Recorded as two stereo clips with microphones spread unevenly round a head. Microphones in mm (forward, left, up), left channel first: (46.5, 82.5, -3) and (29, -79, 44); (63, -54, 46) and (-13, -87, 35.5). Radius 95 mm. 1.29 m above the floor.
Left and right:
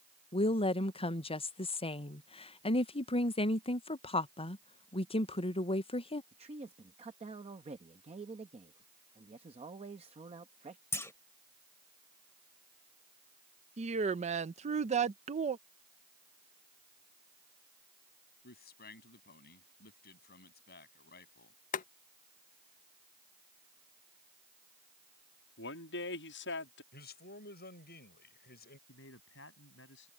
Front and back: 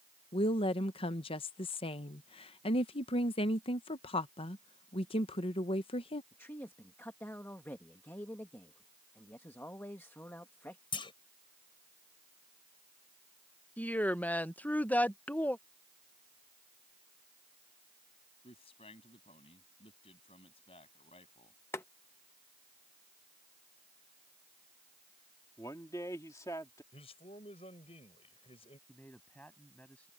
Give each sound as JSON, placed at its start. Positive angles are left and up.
{"t": 0.3, "sound": "a woman speaking", "azimuth_deg": 25}
{"t": 6.3, "sound": "a man speaking", "azimuth_deg": -40}
{"t": 10.9, "sound": "a clunk", "azimuth_deg": 5}
{"t": 13.8, "sound": "a woman speaking", "azimuth_deg": -50}
{"t": 18.4, "sound": "a man speaking", "azimuth_deg": 55}
{"t": 21.7, "sound": "boiling", "azimuth_deg": 55}
{"t": 25.6, "sound": "a man speaking", "azimuth_deg": 90}
{"t": 26.9, "sound": "a man speaking", "azimuth_deg": 55}
{"t": 28.9, "sound": "a man speaking", "azimuth_deg": 105}